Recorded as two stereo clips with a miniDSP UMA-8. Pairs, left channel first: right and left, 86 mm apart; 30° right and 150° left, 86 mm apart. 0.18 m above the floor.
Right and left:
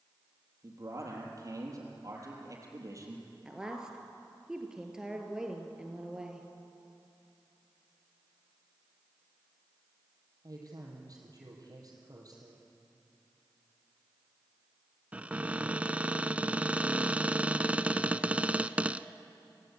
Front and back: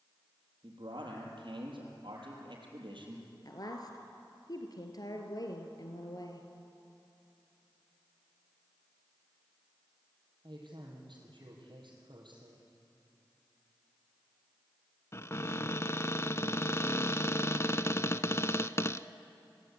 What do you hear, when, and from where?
0.6 s a man speaking: 140° left, 6 m
3.5 s a woman speaking: 5° left, 2.5 m
10.4 s a woman speaking: 130° left, 5 m
15.1 s a cupboard door: 20° left, 0.6 m